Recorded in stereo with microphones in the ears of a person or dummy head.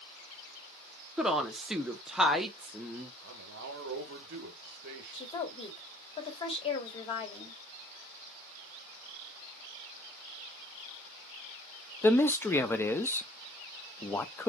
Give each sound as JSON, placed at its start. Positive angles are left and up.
{"t": 1.2, "sound": "a woman speaking", "side_deg": -5, "distance_m": 0.6}
{"t": 3.2, "sound": "a man speaking", "side_deg": -60, "distance_m": 1.3}
{"t": 5.1, "sound": "a woman speaking", "side_deg": 30, "distance_m": 1.8}
{"t": 12.0, "sound": "a man speaking", "side_deg": 15, "distance_m": 0.5}